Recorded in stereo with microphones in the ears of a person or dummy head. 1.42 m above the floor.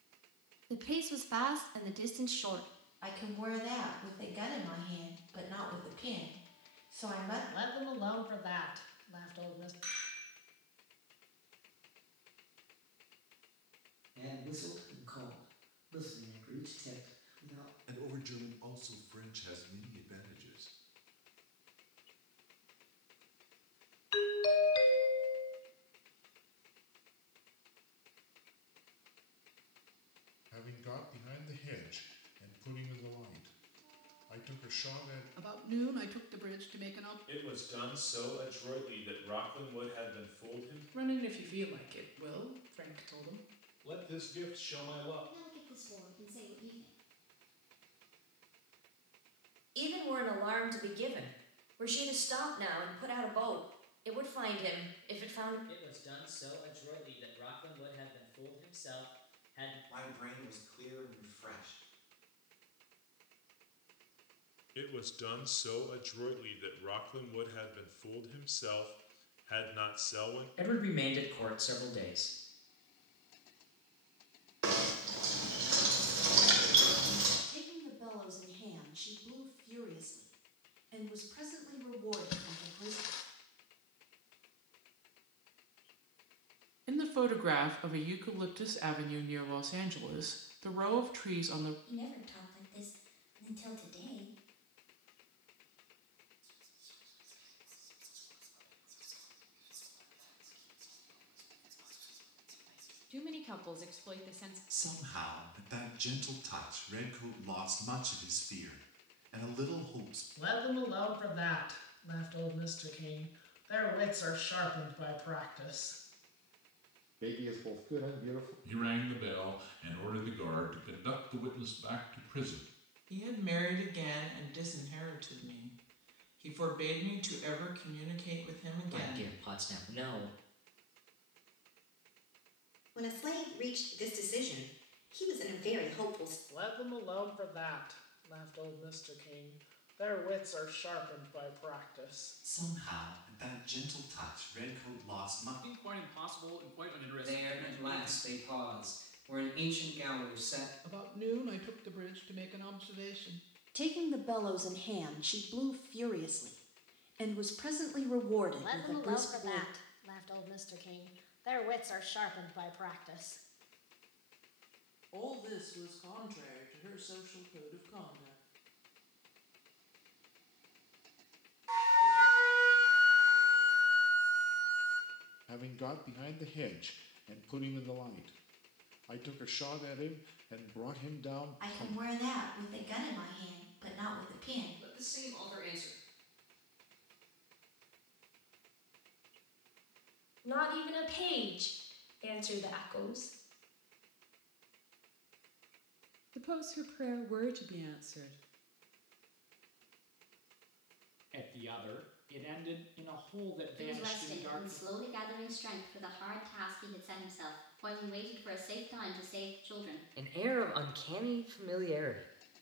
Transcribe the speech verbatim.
The pace was fast and the distance short. I can wear that with a gun in my hand, but not with a pin. So I must let them alone for that, laughed old Mister And whistled and called, listening after each tip without... And over German, also French has many advantages. Having got behind the hedge and putting in the light, I took a shot at... About noon, I took the bridge to make an up... It was done so adroitly that Rockland would have been fooled him. Run in if you feel like it, Will, Frank told him. Let this gift show my luck. Now get this forward and say what you think. Even were an alarm to be given, were she to stop now and put out a boat, it would find him, if it found... It was done so adroitly that Rockland would have been fooled himself, had... My brain was clear and refreshed. It was done so adroitly that Rockland would have been fooled himself, had not Selwyn... Edward remained at court several days. Taking the bellows in hand, she blew furiously, and was presently rewarded by her prison. In the photograph of a Eucalyptus Avenue near Los Angeles, the row of trees on the... You never talked like this until today. Too many couples exploit the sense... Somehow, at that gentle touch, Redcoat lost much of his fear, and a little hopes... Let them alone for that, laughed old Mister King. Their wits are sharpened by practice. Baby is both good and beautiful. He rang the bell and ordered the guard to conduct the witness back to prison. He had married again and disinherited me. He forbade me to ever communicate with him again. My dear Potsdam, no. When a slave reached this decision, he was in a very hopeful state. Let them alone for that, laughed old Mister King. Their wits are sharpened by practice. Somehow, at that gentle touch, Redcoat lost much. It quite impossible and quite uninteresting. There, at last, they paused, where an ancient gallows sat. About noon, I took the bridge to make an observation. Taking the bellows in hand, she blew furiously, and was presently rewarded Let with a brisk for that, laughed old Mister King. Their wits are sharpened by practice. All this was contrary to her social code of conduct. Having got behind the hedge and put him in the light, I took a shot at him and brought him down. I can wear that with a gun in my hand, but not with a pin. Let the same author answer. Not even a page, answered the echoes. Suppose her prayer were to be answered. At the other, it ended in a hole that vanished in the darkness. He was slowly gathering strength for the hard task he had set himself, while he waited for a safe time to save the children. An air of uncanny familiarity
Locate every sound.
0.7 s a woman speaking: 80° right, 0.7 m
3.0 s a woman speaking: 10° right (ahead or behind), 4 m
7.5 s a woman speaking: 75° left (ahead or behind), 1.3 m
9.8 s a rattle: 55° right (ahead or behind), 2 m
14.2 s a man speaking: 65° right (ahead or behind), 2 m
17.9 s a man speaking: 80° right, 1.3 m
24.1 s a doorbell: 20° left (ahead or behind), 0.8 m
30.5 s a man speaking: 65° left (ahead or behind), 1.5 m
35.4 s a man speaking: 75° right (ahead or behind), 0.8 m
37.3 s a man speaking: 15° right (ahead or behind), 3 m
40.9 s a woman speaking: 65° right (ahead or behind), 1.0 m
43.8 s a man speaking: 5° left (ahead or behind), 4 m
45.3 s a woman speaking: 40° right (ahead or behind), 2.5 m
49.8 s a woman speaking: 65° right (ahead or behind), 1.4 m
55.7 s a man speaking: 45° left (ahead or behind), 1.3 m
59.9 s a man speaking: 20° left (ahead or behind), 3 m
64.8 s a man speaking: 45° left (ahead or behind), 0.7 m
70.6 s a man speaking: 80° left, 2 m
74.6 s knocking: 65° right (ahead or behind), 1.2 m
77.5 s a woman speaking: 50° right (ahead or behind), 4 m
82.1 s a splash: 70° left (ahead or behind), 0.6 m
86.9 s a woman speaking: 60° right (ahead or behind), 0.7 m
91.9 s a woman speaking: 20° left (ahead or behind), 3.5 m
96.4 s whispering: 80° right, 1.7 m
103.1 s a woman speaking: 5° right (ahead or behind), 0.6 m
104.7 s a man speaking: 75° right (ahead or behind), 1.3 m
110.4 s a woman speaking: 75° left (ahead or behind), 2.5 m
117.2 s a man speaking: 35° right (ahead or behind), 0.7 m
118.6 s a man speaking: 65° right (ahead or behind), 2.5 m
123.1 s a woman speaking: 60° right (ahead or behind), 1.8 m
128.9 s a man speaking: 45° right (ahead or behind), 1.5 m
132.9 s a woman speaking: 50° left (ahead or behind), 1.8 m
136.5 s a woman speaking: 20° left (ahead or behind), 1.0 m
142.4 s a man speaking: 50° right (ahead or behind), 3.5 m
145.6 s a man speaking: 75° right (ahead or behind), 1.1 m
147.2 s a man speaking: 65° right (ahead or behind), 3 m
150.8 s a man speaking: 35° right (ahead or behind), 0.7 m
153.8 s a woman speaking: 5° right (ahead or behind), 0.8 m
158.6 s a woman speaking: 65° left (ahead or behind), 0.7 m
165.1 s a woman speaking: 20° left (ahead or behind), 1.0 m
171.7 s a flute: 15° right (ahead or behind), 0.5 m
175.5 s a man speaking: 30° left (ahead or behind), 0.6 m
181.6 s a woman speaking: 55° right (ahead or behind), 3.5 m
184.8 s a man speaking: 50° right (ahead or behind), 3 m
190.4 s a woman speaking: 60° left (ahead or behind), 2.5 m
196.3 s a woman speaking: 50° right (ahead or behind), 0.6 m
201.3 s a man speaking: 40° right (ahead or behind), 1.0 m
203.8 s a woman speaking: 55° right (ahead or behind), 3 m
210.2 s a man speaking: 20° right (ahead or behind), 0.6 m